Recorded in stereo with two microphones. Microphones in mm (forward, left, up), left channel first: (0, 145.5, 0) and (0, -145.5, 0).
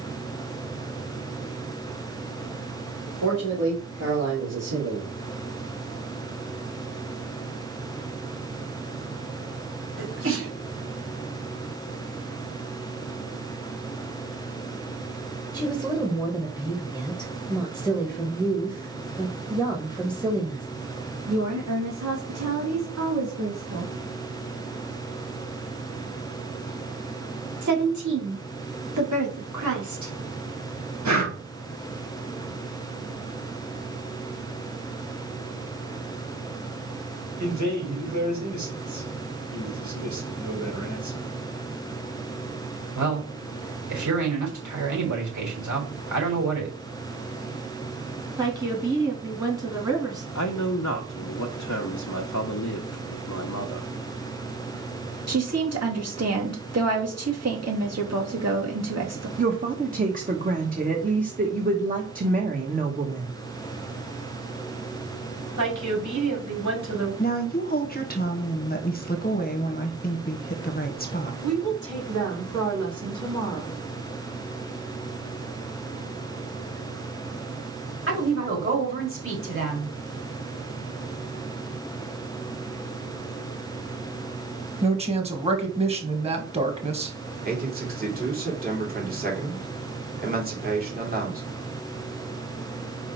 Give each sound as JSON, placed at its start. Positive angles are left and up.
{"t": 3.2, "sound": "a man speaking", "side_deg": -60, "distance_m": 3.0}
{"t": 10.0, "sound": "a sneeze", "side_deg": -45, "distance_m": 3.0}
{"t": 15.5, "sound": "a woman speaking", "side_deg": -10, "distance_m": 1.7}
{"t": 21.3, "sound": "a woman speaking", "side_deg": -60, "distance_m": 1.5}
{"t": 27.6, "sound": "a woman speaking", "side_deg": -90, "distance_m": 2.5}
{"t": 31.1, "sound": "breathing", "side_deg": -75, "distance_m": 1.9}
{"t": 37.4, "sound": "a man speaking", "side_deg": -75, "distance_m": 4.0}
{"t": 43.0, "sound": "a man speaking", "side_deg": -90, "distance_m": 4.0}
{"t": 48.4, "sound": "a woman speaking", "side_deg": -10, "distance_m": 2.5}
{"t": 50.4, "sound": "a man speaking", "side_deg": 80, "distance_m": 0.8}
{"t": 55.3, "sound": "a woman speaking", "side_deg": -60, "distance_m": 2.5}
{"t": 59.4, "sound": "a woman speaking", "side_deg": -30, "distance_m": 1.2}
{"t": 65.6, "sound": "a woman speaking", "side_deg": -75, "distance_m": 5.0}
{"t": 67.2, "sound": "a woman speaking", "side_deg": 30, "distance_m": 1.1}
{"t": 71.4, "sound": "a woman speaking", "side_deg": -80, "distance_m": 3.0}
{"t": 78.1, "sound": "a woman speaking", "side_deg": -45, "distance_m": 3.5}
{"t": 84.8, "sound": "a woman speaking", "side_deg": -20, "distance_m": 1.7}
{"t": 87.5, "sound": "a man speaking", "side_deg": -30, "distance_m": 3.0}